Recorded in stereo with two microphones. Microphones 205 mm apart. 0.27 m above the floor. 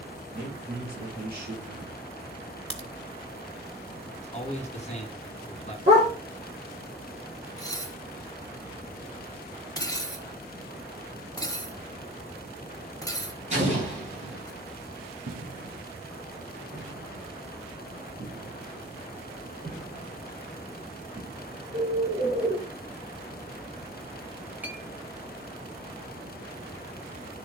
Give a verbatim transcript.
Make things like they should. Always the same. Reflect.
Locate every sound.
0.3 s a man speaking: 50° right (ahead or behind), 6 m
2.7 s a crack: 5° left (ahead or behind), 1.3 m
4.1 s a man speaking: 35° left (ahead or behind), 2 m
5.9 s a dog barking: 35° right (ahead or behind), 2.5 m
7.6 s dishes clattering: 15° left (ahead or behind), 0.8 m
13.5 s an explosion: 35° right (ahead or behind), 6 m
15.3 s footsteps: 85° right, 2 m; by 21.6 s 45° right (ahead or behind), 7 m
21.7 s a bird: 20° right (ahead or behind), 1.3 m
24.6 s a clink: 5° right (ahead or behind), 1.0 m